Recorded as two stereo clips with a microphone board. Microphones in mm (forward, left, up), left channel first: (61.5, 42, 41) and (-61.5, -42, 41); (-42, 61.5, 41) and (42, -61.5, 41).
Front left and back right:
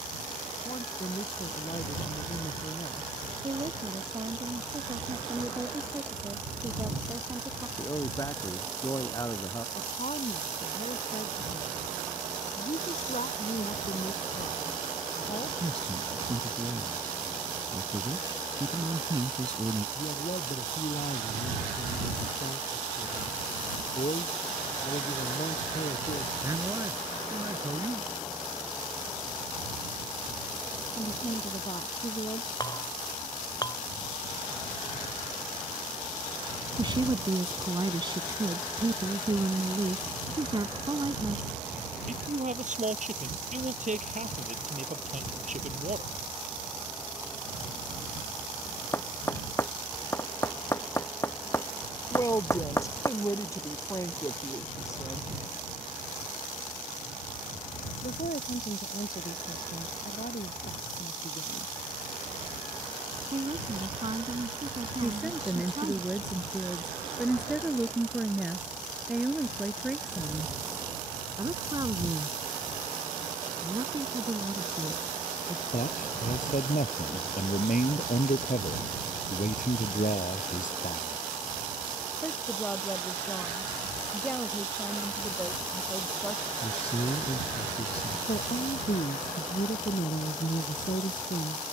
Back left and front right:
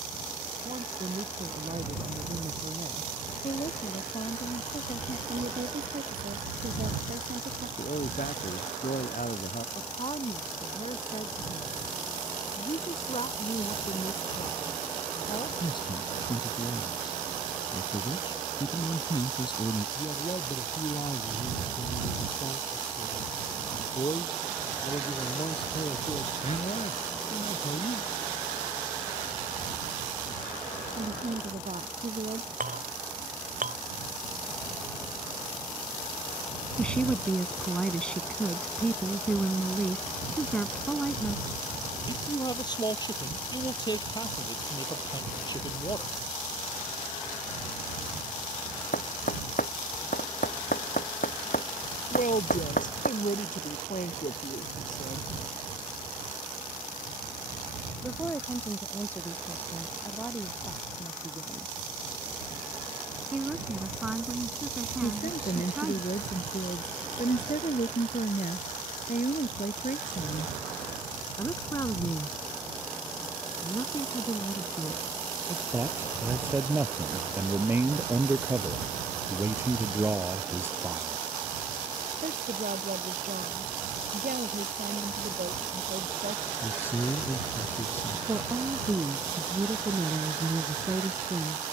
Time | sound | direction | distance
0.7 | a woman speaking | 15° right | ?
3.4 | a woman speaking | 165° left | ?
5.3 | a woman speaking | 75° right | ?
7.8 | a man speaking | 100° left | ?
9.8 | a woman speaking | 75° left | ?
15.6 | a man speaking | 165° left | ?
19.9 | a man speaking | 70° left | ?
26.4 | a man speaking | 150° left | ?
31.0 | a woman speaking | 20° right | ?
32.6 | a clink | 30° right | ?
36.8 | a woman speaking | 160° right | ?
42.1 | a man speaking | 175° right | ?
48.9 | tapping | 105° left | ?
52.1 | a woman speaking | 100° left | ?
58.0 | a woman speaking | 45° left | ?
63.3 | a woman speaking | 135° right | ?
65.0 | a woman speaking | 125° left | ?
71.4 | a woman speaking | 175° left | ?
75.7 | a man speaking | 20° left | ?
82.2 | a woman speaking | 45° right | ?
86.6 | a man speaking | 55° left | ?
88.3 | a woman speaking | 15° left | ?